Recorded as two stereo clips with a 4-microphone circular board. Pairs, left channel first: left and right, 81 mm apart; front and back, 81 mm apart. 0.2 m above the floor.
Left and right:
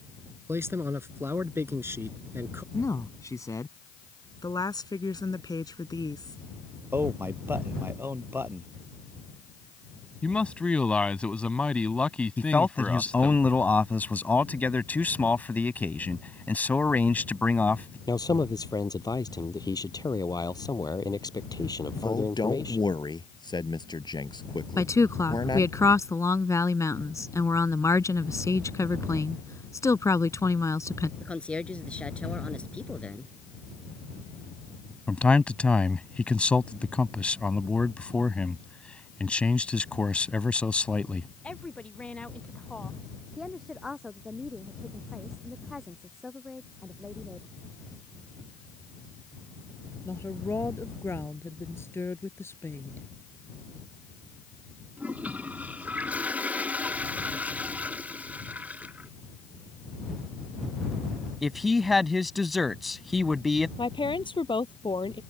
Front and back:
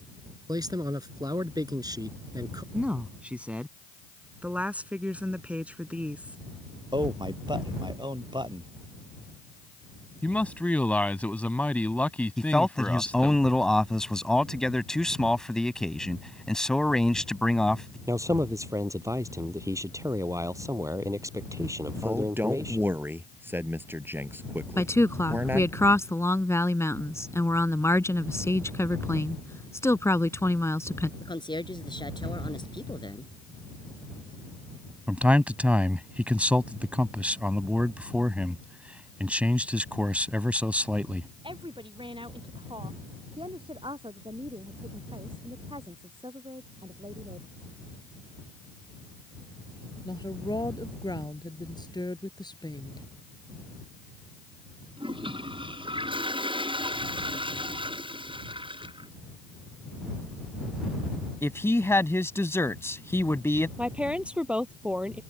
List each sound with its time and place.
0.5 s a man speaking: 150° right
2.7 s a man speaking: 110° left
4.4 s a woman speaking: 110° left
6.9 s a man speaking: 155° right
10.2 s a man speaking: 40° left
12.4 s a man speaking: 70° left
18.1 s a man speaking: 130° left
22.0 s a man speaking: 115° left
24.8 s a woman speaking: 50° left
31.2 s a woman speaking: 15° left
35.1 s a man speaking: 140° left
41.4 s a woman speaking: 165° left
43.4 s a woman speaking: 175° right
50.0 s a woman speaking: 30° left
55.0 s a toilet flushing: 165° right
61.4 s a woman speaking: straight ahead
63.8 s a woman speaking: 105° left